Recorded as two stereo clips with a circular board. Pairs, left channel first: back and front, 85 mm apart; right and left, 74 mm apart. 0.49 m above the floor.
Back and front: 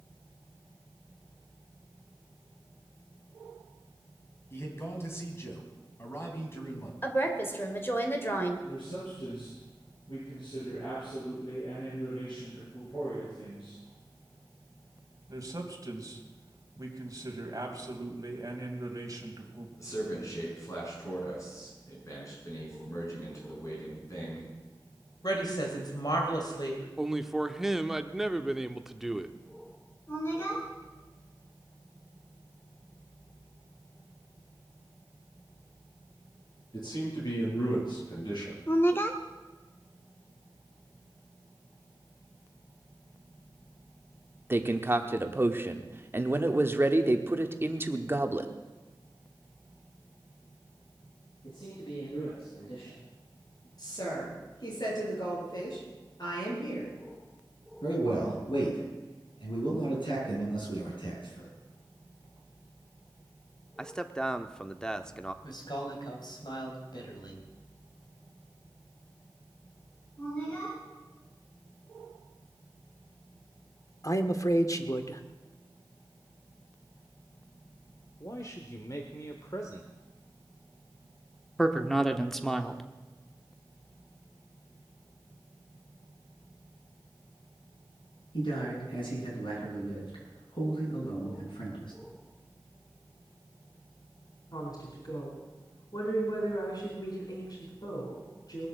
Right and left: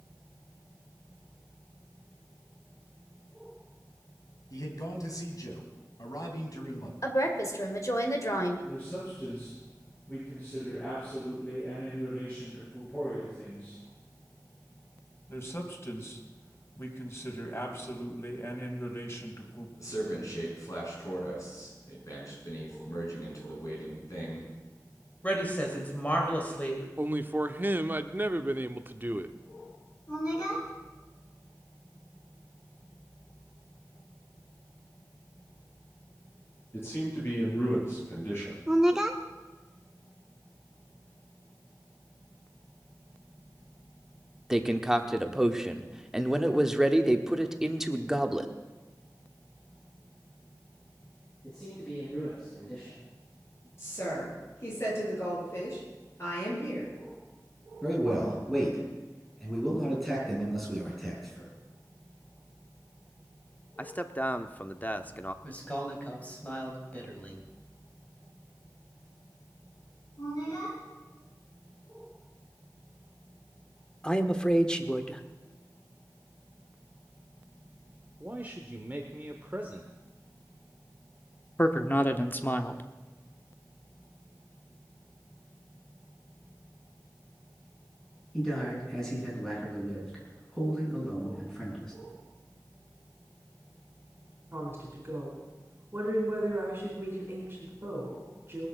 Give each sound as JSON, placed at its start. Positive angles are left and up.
{"t": 4.5, "sound": "a man speaking", "azimuth_deg": -120, "distance_m": 3.0}
{"t": 7.0, "sound": "a woman speaking", "azimuth_deg": -120, "distance_m": 2.0}
{"t": 8.7, "sound": "a man speaking", "azimuth_deg": -160, "distance_m": 9.0}
{"t": 15.3, "sound": "a man speaking", "azimuth_deg": -40, "distance_m": 2.5}
{"t": 19.8, "sound": "a man speaking", "azimuth_deg": -130, "distance_m": 6.5}
{"t": 25.2, "sound": "a woman speaking", "azimuth_deg": -155, "distance_m": 2.5}
{"t": 27.0, "sound": "a man speaking", "azimuth_deg": 80, "distance_m": 0.7}
{"t": 30.1, "sound": "a woman speaking", "azimuth_deg": -120, "distance_m": 7.5}
{"t": 36.7, "sound": "a man speaking", "azimuth_deg": -145, "distance_m": 9.0}
{"t": 38.7, "sound": "a woman speaking", "azimuth_deg": 160, "distance_m": 0.7}
{"t": 44.5, "sound": "a man speaking", "azimuth_deg": 15, "distance_m": 1.0}
{"t": 51.4, "sound": "a man speaking", "azimuth_deg": -170, "distance_m": 7.0}
{"t": 53.8, "sound": "a woman speaking", "azimuth_deg": -140, "distance_m": 7.5}
{"t": 57.8, "sound": "a man speaking", "azimuth_deg": 180, "distance_m": 7.0}
{"t": 63.8, "sound": "a man speaking", "azimuth_deg": -110, "distance_m": 0.7}
{"t": 65.4, "sound": "a man speaking", "azimuth_deg": -160, "distance_m": 3.5}
{"t": 70.2, "sound": "a woman speaking", "azimuth_deg": -120, "distance_m": 6.5}
{"t": 74.0, "sound": "a man speaking", "azimuth_deg": -165, "distance_m": 1.0}
{"t": 78.2, "sound": "a man speaking", "azimuth_deg": 145, "distance_m": 1.1}
{"t": 81.6, "sound": "a man speaking", "azimuth_deg": -95, "distance_m": 0.9}
{"t": 88.3, "sound": "a man speaking", "azimuth_deg": -170, "distance_m": 6.0}
{"t": 94.5, "sound": "a woman speaking", "azimuth_deg": 150, "distance_m": 4.0}